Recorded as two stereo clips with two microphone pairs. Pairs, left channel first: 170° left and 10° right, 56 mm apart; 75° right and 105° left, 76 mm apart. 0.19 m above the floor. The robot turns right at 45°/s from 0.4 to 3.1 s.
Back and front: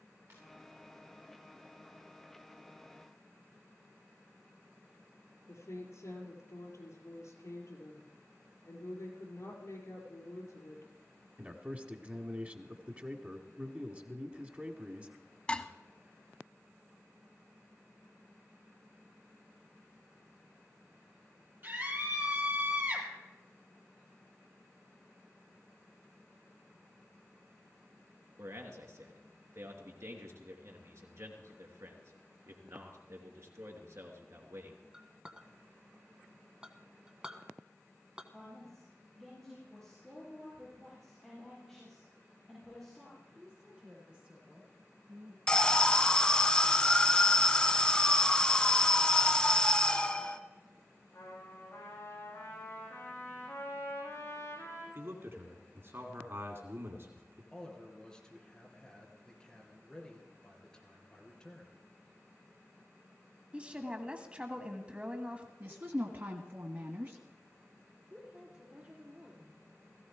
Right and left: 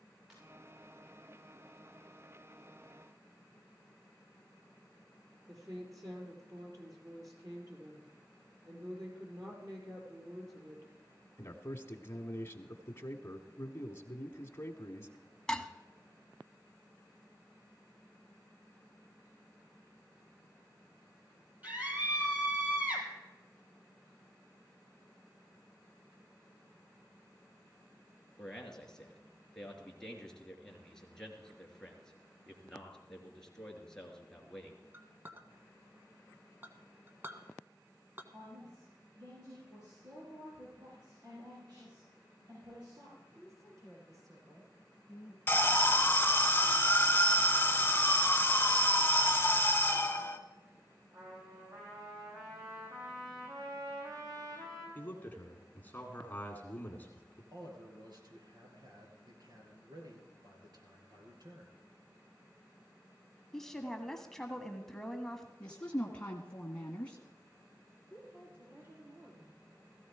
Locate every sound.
0.3 s a ringtone: 25° left, 10 m
5.5 s a woman speaking: 145° left, 5 m
11.4 s a man speaking: 45° right, 1.3 m
15.5 s dishes clattering: 135° right, 0.8 m
21.6 s a scream: 40° left, 5 m
28.4 s a man speaking: 10° left, 3 m
34.9 s a clink: 55° left, 1.3 m
38.3 s a woman speaking: 85° left, 6 m
43.3 s a woman speaking: 60° left, 9.5 m
45.5 s an alarm: 120° right, 1.1 m
51.1 s a trumpet: 135° left, 6.5 m
55.0 s a man speaking: 15° right, 2 m
57.5 s a man speaking: 90° left, 3.5 m
63.5 s a woman speaking: straight ahead, 1.4 m
65.6 s a woman speaking: 10° right, 1.3 m
68.1 s a woman speaking: 50° left, 8.5 m